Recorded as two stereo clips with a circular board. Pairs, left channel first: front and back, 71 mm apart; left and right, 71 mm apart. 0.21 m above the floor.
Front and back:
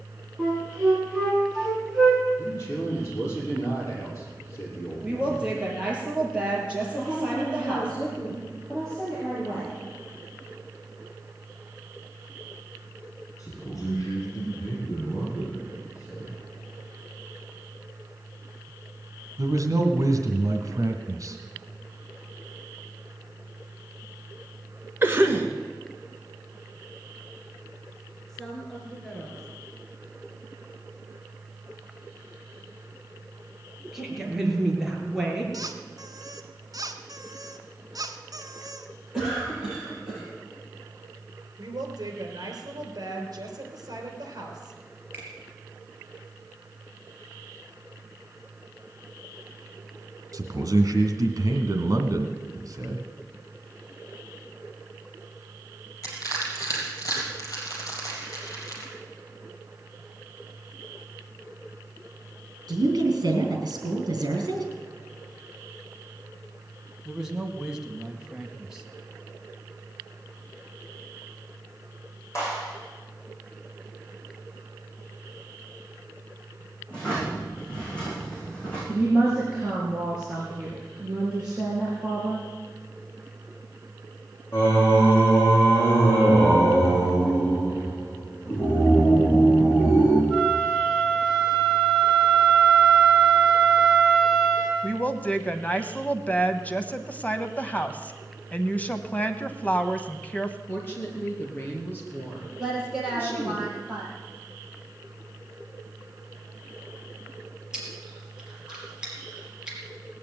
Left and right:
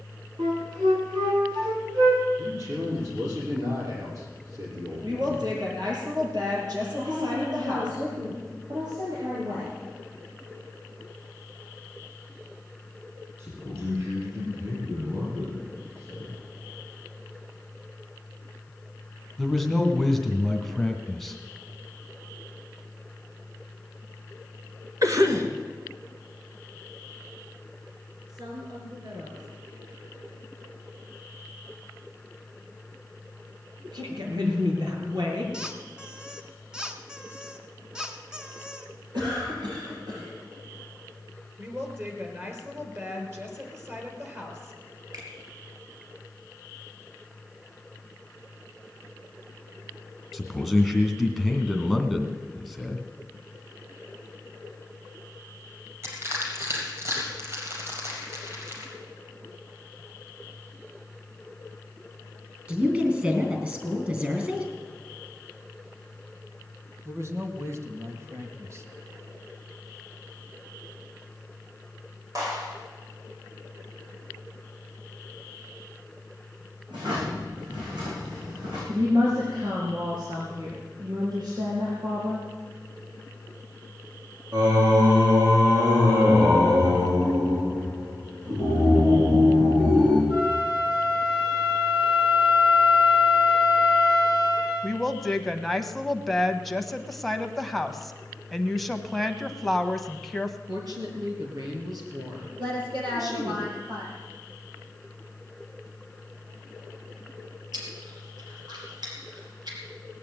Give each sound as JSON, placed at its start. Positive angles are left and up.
{"t": 0.4, "sound": "a flute", "azimuth_deg": -100, "distance_m": 5.0}
{"t": 2.4, "sound": "a man speaking", "azimuth_deg": -55, "distance_m": 6.0}
{"t": 5.0, "sound": "a woman speaking", "azimuth_deg": -105, "distance_m": 6.0}
{"t": 7.0, "sound": "a woman speaking", "azimuth_deg": -80, "distance_m": 6.0}
{"t": 13.4, "sound": "a man speaking", "azimuth_deg": -40, "distance_m": 5.5}
{"t": 19.4, "sound": "a man speaking", "azimuth_deg": 175, "distance_m": 1.8}
{"t": 25.0, "sound": "a cough", "azimuth_deg": -125, "distance_m": 2.0}
{"t": 28.3, "sound": "a woman speaking", "azimuth_deg": -85, "distance_m": 3.5}
{"t": 33.8, "sound": "a woman speaking", "azimuth_deg": -95, "distance_m": 4.5}
{"t": 35.5, "sound": "a squeak", "azimuth_deg": -170, "distance_m": 1.3}
{"t": 39.1, "sound": "a cough", "azimuth_deg": -100, "distance_m": 7.0}
{"t": 41.6, "sound": "a woman speaking", "azimuth_deg": -150, "distance_m": 3.5}
{"t": 45.1, "sound": "a finger snap", "azimuth_deg": -120, "distance_m": 4.5}
{"t": 50.3, "sound": "a man speaking", "azimuth_deg": -175, "distance_m": 2.5}
{"t": 56.0, "sound": "crushing", "azimuth_deg": -40, "distance_m": 5.0}
{"t": 62.7, "sound": "a woman speaking", "azimuth_deg": -160, "distance_m": 3.5}
{"t": 67.0, "sound": "a man speaking", "azimuth_deg": -105, "distance_m": 1.6}
{"t": 72.3, "sound": "a clap", "azimuth_deg": -55, "distance_m": 9.0}
{"t": 76.9, "sound": "a drawer", "azimuth_deg": -75, "distance_m": 8.5}
{"t": 78.9, "sound": "a woman speaking", "azimuth_deg": -100, "distance_m": 3.5}
{"t": 84.5, "sound": "singing", "azimuth_deg": -60, "distance_m": 6.0}
{"t": 90.3, "sound": "a flute", "azimuth_deg": -90, "distance_m": 7.0}
{"t": 94.8, "sound": "a woman speaking", "azimuth_deg": 5, "distance_m": 1.0}
{"t": 100.7, "sound": "a woman speaking", "azimuth_deg": -60, "distance_m": 4.0}
{"t": 102.6, "sound": "a woman speaking", "azimuth_deg": -100, "distance_m": 6.0}
{"t": 107.7, "sound": "chewing", "azimuth_deg": -100, "distance_m": 4.0}